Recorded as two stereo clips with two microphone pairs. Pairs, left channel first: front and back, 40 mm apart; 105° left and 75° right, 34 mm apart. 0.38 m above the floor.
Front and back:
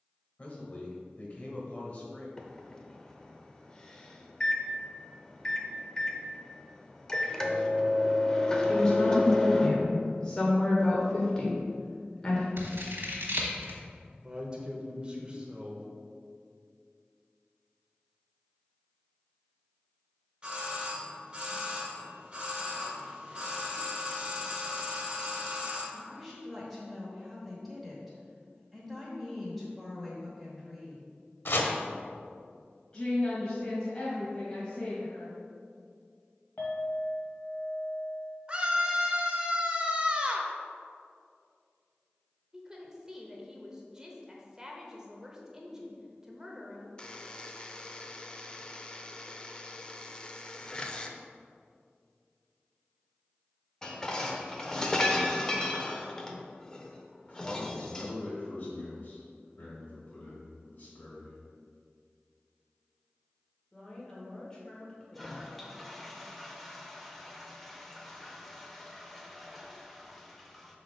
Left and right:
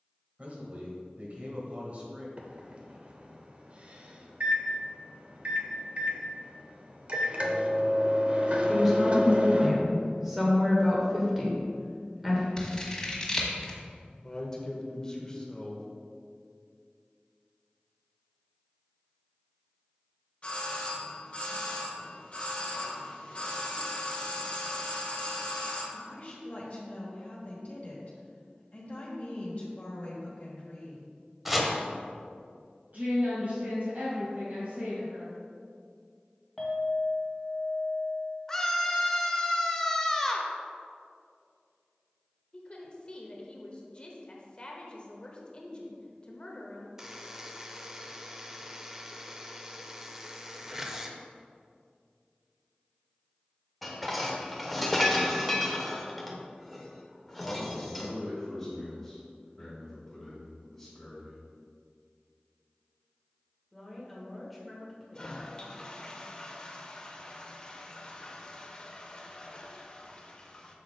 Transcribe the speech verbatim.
Presently they came upon a spring. He was not an old man, somewhere about fifty, and Try to get loose yourself. I should like to know how they did it, and I mean to borrow a book and read. Jane understands everything I say to her. He couldn't see that he was just as savage as the worst Injun to murder him. Um, never late for his meals, grandmother put in with asperity. Line a large round plate.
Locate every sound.
0.4 s a man speaking: 45° right, 1.5 m
2.4 s a microwave: 60° right, 0.7 m
8.7 s a woman speaking: 10° right, 1.0 m
12.6 s scissors: 170° left, 1.1 m
14.2 s a man speaking: 145° left, 0.9 m
20.4 s a doorbell: 130° left, 1.6 m
25.9 s a woman speaking: 80° left, 1.1 m
31.4 s chopping: 5° left, 0.8 m
32.9 s a woman speaking: 65° right, 2 m
36.6 s a clink: 20° left, 1.6 m
38.5 s a scream: 160° left, 0.8 m
42.5 s a woman speaking: 120° left, 1.0 m
47.0 s a buzzer: 20° right, 0.5 m
53.8 s dishes clattering: 20° left, 0.7 m
57.2 s a man speaking: 25° left, 1.9 m
63.7 s a woman speaking: 10° left, 1.4 m
65.1 s a toilet flushing: 75° left, 0.7 m